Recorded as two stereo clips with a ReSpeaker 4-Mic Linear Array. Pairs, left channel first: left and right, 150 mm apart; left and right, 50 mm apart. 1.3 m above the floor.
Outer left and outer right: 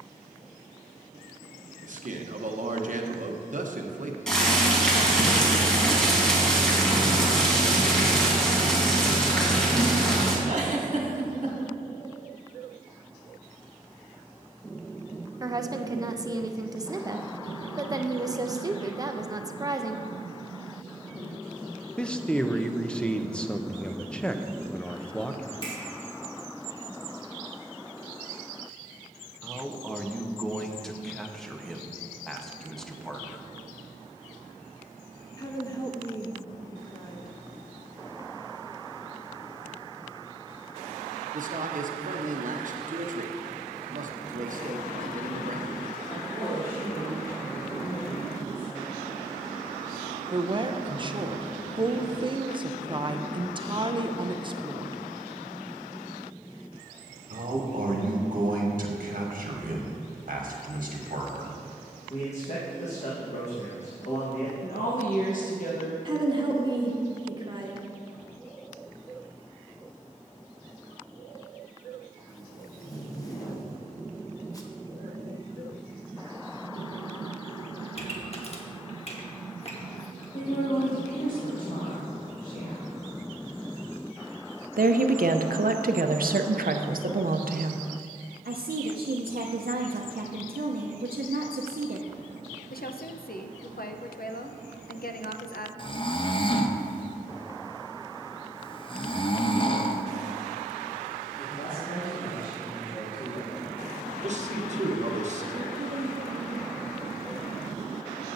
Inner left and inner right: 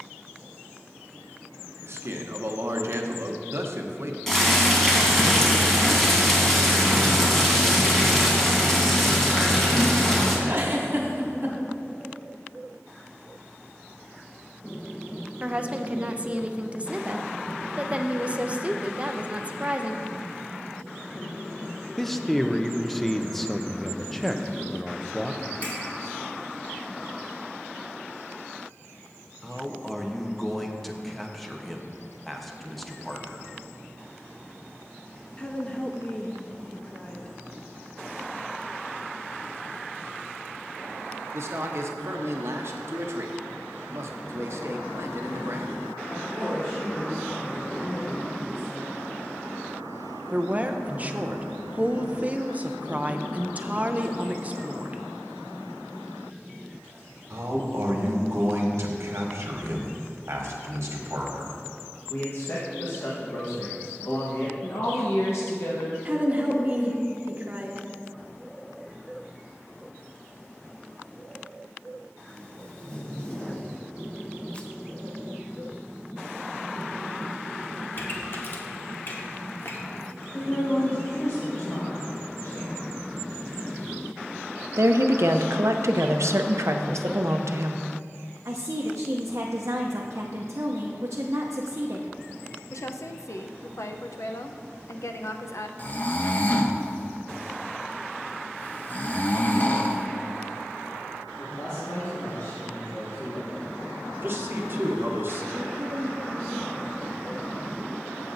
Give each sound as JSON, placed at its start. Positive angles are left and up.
{"t": 1.8, "sound": "a man speaking", "side_deg": -60, "distance_m": 0.8}
{"t": 4.3, "sound": "boiling", "side_deg": 5, "distance_m": 2.5}
{"t": 10.5, "sound": "a giggle", "side_deg": -55, "distance_m": 1.5}
{"t": 15.4, "sound": "a woman speaking", "side_deg": -25, "distance_m": 0.5}
{"t": 22.0, "sound": "a man speaking", "side_deg": 5, "distance_m": 0.5}
{"t": 25.6, "sound": "a finger snap", "side_deg": 35, "distance_m": 3.5}
{"t": 29.4, "sound": "a man speaking", "side_deg": 5, "distance_m": 0.9}
{"t": 35.4, "sound": "a woman speaking", "side_deg": 25, "distance_m": 0.9}
{"t": 41.3, "sound": "a man speaking", "side_deg": -60, "distance_m": 0.9}
{"t": 46.1, "sound": "a woman speaking", "side_deg": 35, "distance_m": 3.0}
{"t": 50.3, "sound": "a woman speaking", "side_deg": -35, "distance_m": 0.6}
{"t": 57.3, "sound": "a man speaking", "side_deg": -65, "distance_m": 1.2}
{"t": 62.1, "sound": "a man speaking", "side_deg": 50, "distance_m": 1.3}
{"t": 64.6, "sound": "a woman speaking", "side_deg": 65, "distance_m": 1.0}
{"t": 66.0, "sound": "a woman speaking", "side_deg": -30, "distance_m": 1.2}
{"t": 72.3, "sound": "tape being pulled", "side_deg": 25, "distance_m": 0.9}
{"t": 77.9, "sound": "a pop", "side_deg": 45, "distance_m": 1.1}
{"t": 80.3, "sound": "a woman speaking", "side_deg": 60, "distance_m": 1.8}
{"t": 84.8, "sound": "a woman speaking", "side_deg": -75, "distance_m": 0.6}
{"t": 88.5, "sound": "a woman speaking", "side_deg": -85, "distance_m": 0.7}
{"t": 92.7, "sound": "a woman speaking", "side_deg": 85, "distance_m": 0.6}
{"t": 95.8, "sound": "snoring", "side_deg": 35, "distance_m": 0.6}
{"t": 101.4, "sound": "a man speaking", "side_deg": 60, "distance_m": 1.6}
{"t": 104.2, "sound": "a man speaking", "side_deg": -55, "distance_m": 1.1}
{"t": 105.7, "sound": "a woman speaking", "side_deg": -60, "distance_m": 0.8}